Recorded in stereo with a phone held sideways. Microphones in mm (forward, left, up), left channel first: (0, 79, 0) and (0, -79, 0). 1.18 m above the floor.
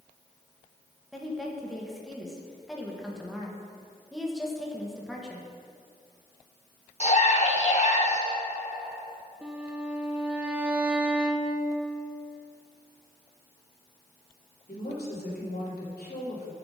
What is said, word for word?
Then he begged to be excused, that he would come tomorrow. He has just taken his departure. It looks as if he wanted to kill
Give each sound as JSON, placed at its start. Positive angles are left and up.
{"t": 1.1, "sound": "a woman speaking", "side_deg": 0, "distance_m": 1.5}
{"t": 7.0, "sound": "a scream", "side_deg": 45, "distance_m": 1.3}
{"t": 9.4, "sound": "a violin", "side_deg": -10, "distance_m": 0.7}
{"t": 14.7, "sound": "a woman speaking", "side_deg": 90, "distance_m": 2.5}